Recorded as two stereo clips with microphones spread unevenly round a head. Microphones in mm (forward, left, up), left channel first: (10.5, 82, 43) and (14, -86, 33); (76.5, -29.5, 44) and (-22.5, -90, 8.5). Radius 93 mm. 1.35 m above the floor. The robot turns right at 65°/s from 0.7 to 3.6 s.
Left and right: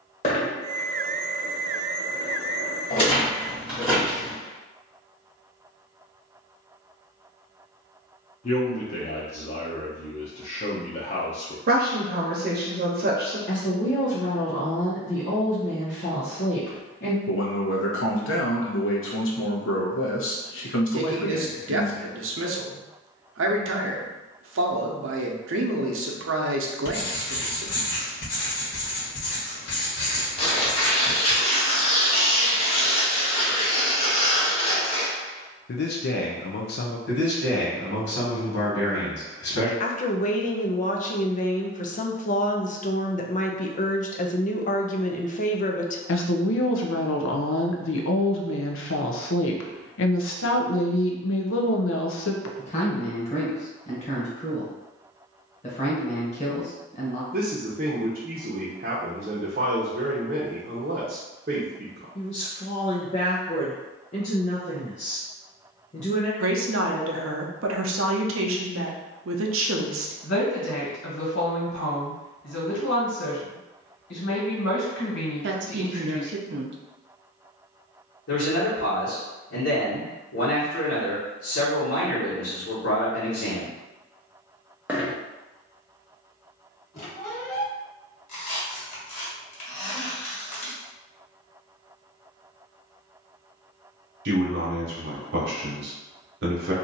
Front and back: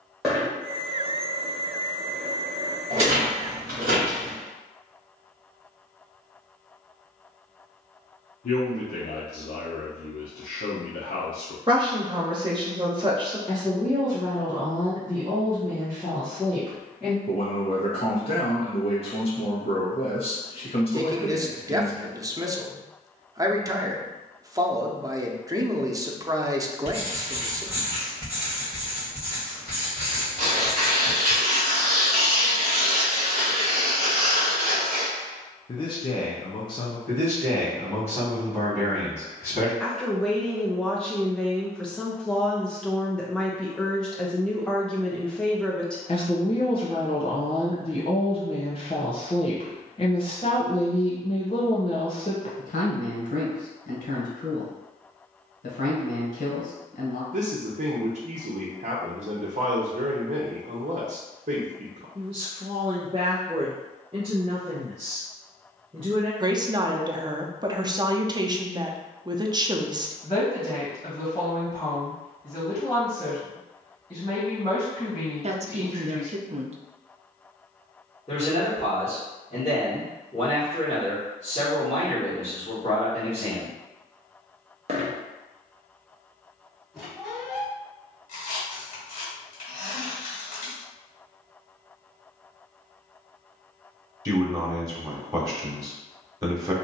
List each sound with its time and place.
0.2 s a dropped coin: 100° left, 1.2 m; by 2.8 s 125° right, 1.2 m
2.9 s a rattle: 140° left, 1.4 m; by 4.3 s 175° right, 1.4 m
8.4 s a man speaking: 40° left, 0.7 m
11.7 s a woman speaking: 110° right, 0.8 m
13.5 s a woman speaking: 125° left, 1.0 m
17.3 s a man speaking: 85° left, 0.9 m
20.9 s a man speaking: 85° right, 0.7 m
26.9 s writing: 110° left, 1.5 m
30.4 s tearing paper: 150° left, 0.9 m
35.7 s a man speaking: 95° left, 0.5 m
37.1 s a man speaking: 110° left, 1.7 m
39.8 s a woman speaking: 125° left, 0.5 m
46.1 s a woman speaking: 95° left, 0.6 m
52.6 s a man speaking: 40° left, 1.6 m
57.3 s a man speaking: 135° right, 0.7 m
62.1 s a woman speaking: 140° left, 0.6 m
66.4 s a woman speaking: 90° right, 0.6 m
70.2 s a woman speaking: 100° left, 1.8 m
75.4 s a woman speaking: 115° right, 0.6 m
78.3 s a man speaking: 100° left, 1.4 m
84.9 s a dropped coin: 170° right, 0.6 m
86.9 s a squeak: 90° left, 1.0 m
88.3 s a squeak: 45° left, 1.5 m
94.2 s a man speaking: 90° right, 0.9 m